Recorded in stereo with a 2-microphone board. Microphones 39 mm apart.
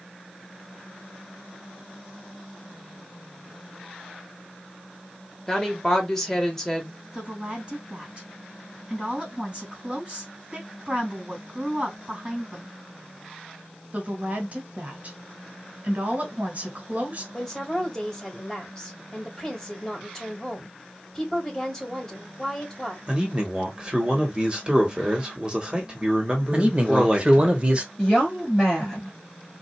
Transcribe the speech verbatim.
Danny bobbed his head and said, So the lad did that, and all at once a close, thick bramblewood grew up behind them. So the lad did that, and all at once a close... When several days had elapsed, and the prince did not return home, people began to wonder why it was. An evening walk through one of these thoroughfares was a sight to be remembered. An evening walk through one of these... Young man,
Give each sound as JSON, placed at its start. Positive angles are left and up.
{"t": 5.5, "sound": "a woman speaking", "side_deg": 10, "distance_m": 1.2}
{"t": 7.1, "sound": "a woman speaking", "side_deg": -20, "distance_m": 3.0}
{"t": 13.9, "sound": "a woman speaking", "side_deg": -40, "distance_m": 1.4}
{"t": 17.3, "sound": "a woman speaking", "side_deg": 10, "distance_m": 2.0}
{"t": 23.1, "sound": "a man speaking", "side_deg": -25, "distance_m": 1.2}
{"t": 26.5, "sound": "a man speaking", "side_deg": -30, "distance_m": 1.0}
{"t": 28.0, "sound": "a woman speaking", "side_deg": -5, "distance_m": 1.9}